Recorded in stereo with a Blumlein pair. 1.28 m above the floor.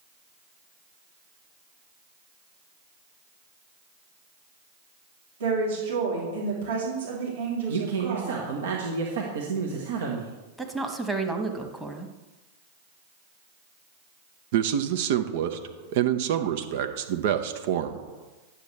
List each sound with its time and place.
5.4 s a woman speaking: 65° right, 3 m
7.7 s a man speaking: 60° right, 1.2 m
10.6 s a woman speaking: 5° right, 1.2 m
14.5 s a man speaking: 50° right, 0.7 m